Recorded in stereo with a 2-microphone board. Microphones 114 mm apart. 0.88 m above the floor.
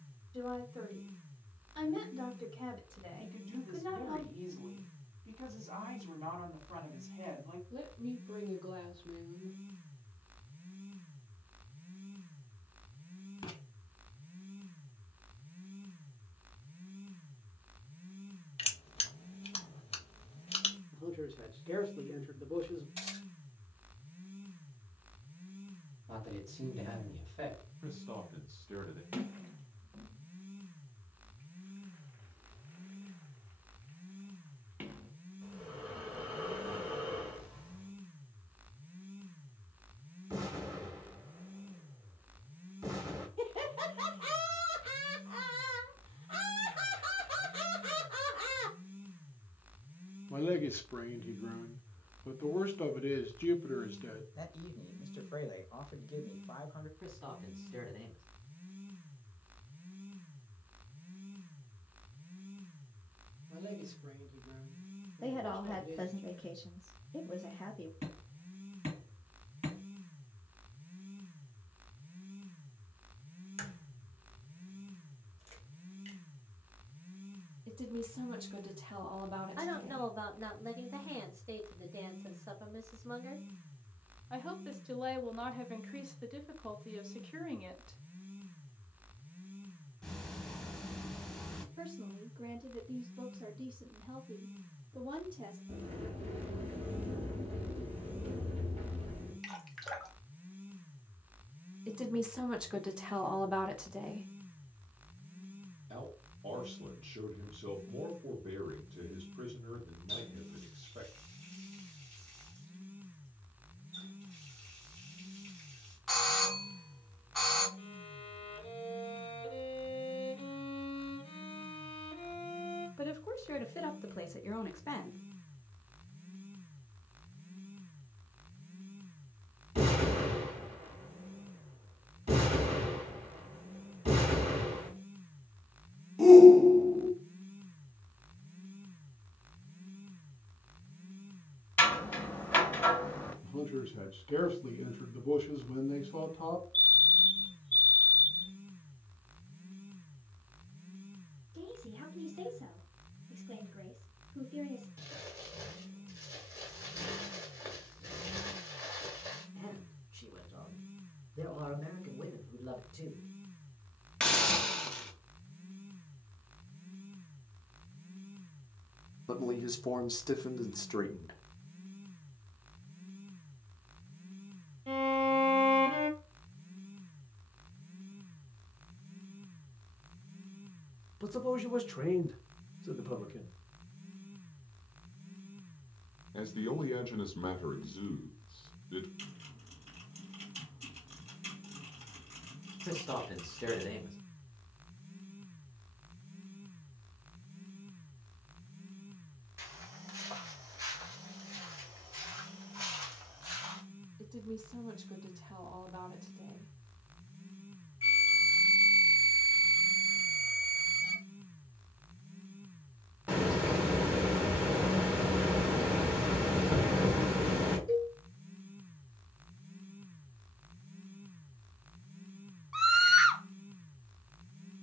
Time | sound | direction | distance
0.3 | a woman speaking | 45° right (ahead or behind) | 1.7 m
3.2 | a woman speaking | 80° right | 1.8 m
7.7 | a woman speaking | 45° right (ahead or behind) | 1.4 m
13.4 | writing | 35° left (ahead or behind) | 0.8 m
18.6 | crushing | 60° left (ahead or behind) | 0.6 m
20.9 | a man speaking | 50° right (ahead or behind) | 1.5 m
23.0 | a camera shutter | 60° right (ahead or behind) | 1.8 m
26.1 | a man speaking | 75° right (ahead or behind) | 1.9 m
27.8 | a man speaking | 20° right (ahead or behind) | 0.7 m
29.1 | a sliding door | 15° right (ahead or behind) | 0.5 m
35.4 | breathing | 10° right (ahead or behind) | 0.9 m
40.3 | an explosion | 35° right (ahead or behind) | 1.0 m
43.4 | laughter | 55° right (ahead or behind) | 1.5 m
50.3 | a man speaking | 20° left (ahead or behind) | 0.6 m
54.4 | a man speaking | 35° left (ahead or behind) | 0.6 m
57.0 | a man speaking | 10° right (ahead or behind) | 1.1 m
63.5 | a man speaking | 35° right (ahead or behind) | 1.4 m
65.2 | a woman speaking | 5° left (ahead or behind) | 0.6 m
68.0 | hammering | 70° right (ahead or behind) | 1.8 m
73.6 | a crack | 70° right (ahead or behind) | 0.8 m
77.7 | a woman speaking | 50° right (ahead or behind) | 1.1 m
79.6 | a woman speaking | 25° right (ahead or behind) | 0.8 m
84.3 | a woman speaking | 5° right (ahead or behind) | 0.8 m
90.0 | ticking | 5° left (ahead or behind) | 0.8 m
91.8 | a woman speaking | 45° right (ahead or behind) | 1.3 m
95.7 | a sliding door | 70° right (ahead or behind) | 1.6 m
99.4 | dripping | centre (ahead or behind) | 0.7 m
101.9 | a woman speaking | 10° right (ahead or behind) | 0.7 m
105.9 | a man speaking | 75° right (ahead or behind) | 1.3 m
110.1 | a running tap | 75° right (ahead or behind) | 1.9 m
116.1 | a doorbell | centre (ahead or behind) | 0.7 m
117.8 | a violin | 55° left (ahead or behind) | 0.6 m
123.0 | a woman speaking | 25° left (ahead or behind) | 0.7 m
129.8 | an explosion | 70° right (ahead or behind) | 1.7 m
136.2 | a shout | centre (ahead or behind) | 0.7 m
141.8 | scissors | 15° left (ahead or behind) | 0.6 m
143.4 | a man speaking | 55° left (ahead or behind) | 1.0 m
146.7 | a fire alarm | 30° right (ahead or behind) | 2 m
151.5 | a woman speaking | 75° right (ahead or behind) | 1.7 m
155.0 | crumpling | 25° right (ahead or behind) | 1.0 m
159.6 | a man speaking | 20° right (ahead or behind) | 1.9 m
164.2 | a hiss | 10° left (ahead or behind) | 0.6 m
169.3 | a man speaking | 35° left (ahead or behind) | 0.6 m
174.9 | a violin | 60° right (ahead or behind) | 0.5 m
181.2 | a man speaking | centre (ahead or behind) | 0.7 m
186.3 | a man speaking | 45° left (ahead or behind) | 0.5 m
189.2 | typing on a keyboard | 75° right (ahead or behind) | 1.6 m
192.8 | a man speaking | centre (ahead or behind) | 1.0 m
199.6 | footsteps | 25° right (ahead or behind) | 1.1 m
204.2 | a woman speaking | 40° right (ahead or behind) | 0.8 m
208.0 | a flute | 55° left (ahead or behind) | 0.5 m
213.3 | a hiss | 10° right (ahead or behind) | 1.1 m
217.9 | a cowbell | 40° right (ahead or behind) | 1.7 m
222.7 | a scream | 5° right (ahead or behind) | 0.7 m